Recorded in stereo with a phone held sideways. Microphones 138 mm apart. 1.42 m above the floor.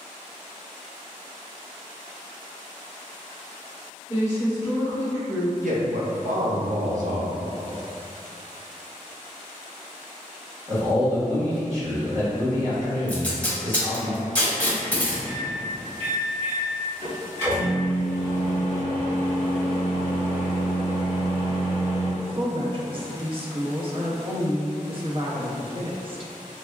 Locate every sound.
4.1 s a woman speaking: 25° right (ahead or behind), 1.7 m
5.6 s a man speaking: 65° right (ahead or behind), 0.6 m
10.7 s a man speaking: 25° right (ahead or behind), 1.2 m
13.1 s tape being pulled: 10° left (ahead or behind), 0.9 m
15.2 s a microwave: 50° right (ahead or behind), 2.0 m
22.2 s a woman speaking: 40° right (ahead or behind), 0.5 m